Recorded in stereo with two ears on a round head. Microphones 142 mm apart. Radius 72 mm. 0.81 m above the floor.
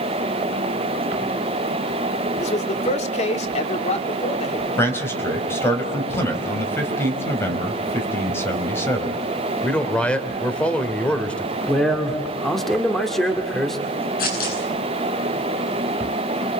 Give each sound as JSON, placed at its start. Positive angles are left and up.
{"t": 2.4, "sound": "a man speaking", "side_deg": 45, "distance_m": 2.5}
{"t": 4.8, "sound": "a man speaking", "side_deg": 15, "distance_m": 4.0}
{"t": 9.6, "sound": "a man speaking", "side_deg": 10, "distance_m": 2.5}
{"t": 11.6, "sound": "a man speaking", "side_deg": 0, "distance_m": 2.0}
{"t": 14.2, "sound": "tearing paper", "side_deg": 70, "distance_m": 10.0}